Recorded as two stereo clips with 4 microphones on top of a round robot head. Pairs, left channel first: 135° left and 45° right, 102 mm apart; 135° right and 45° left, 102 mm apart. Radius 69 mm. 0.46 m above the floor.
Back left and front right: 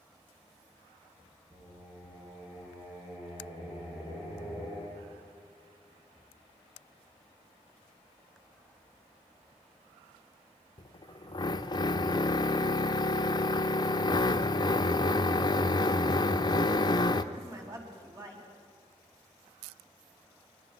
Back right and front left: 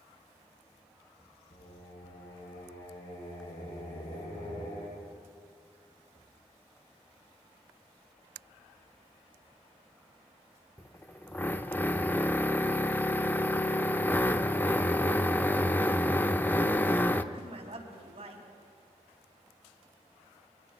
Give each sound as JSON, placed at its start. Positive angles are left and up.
{"t": 1.5, "sound": "singing", "azimuth_deg": -115, "distance_m": 9.5}
{"t": 10.8, "sound": "a drill", "azimuth_deg": 160, "distance_m": 0.9}
{"t": 17.3, "sound": "a woman speaking", "azimuth_deg": 15, "distance_m": 4.5}